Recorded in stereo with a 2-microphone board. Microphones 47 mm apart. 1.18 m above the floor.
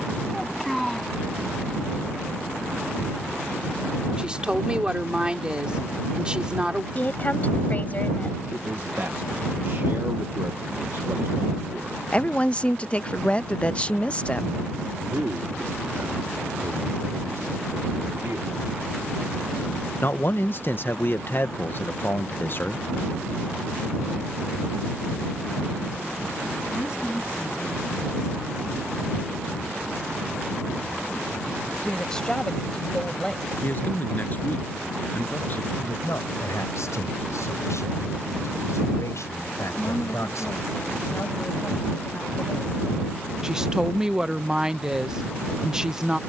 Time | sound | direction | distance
0.3 | a child speaking | 5° left (ahead or behind) | ?
4.2 | a woman speaking | 20° right (ahead or behind) | ?
7.0 | a woman speaking | 35° left (ahead or behind) | ?
8.5 | a man speaking | 55° right (ahead or behind) | ?
12.1 | a woman speaking | 25° left (ahead or behind) | ?
15.1 | a man speaking | 75° right (ahead or behind) | ?
20.0 | a man speaking | 45° left (ahead or behind) | ?
26.7 | a woman speaking | 65° left (ahead or behind) | ?
31.8 | a woman speaking | 15° left (ahead or behind) | ?
33.6 | a man speaking | 40° left (ahead or behind) | ?
35.8 | a man speaking | 85° left | ?
39.6 | a woman speaking | 75° left (ahead or behind) | ?
43.4 | a woman speaking | 10° right (ahead or behind) | ?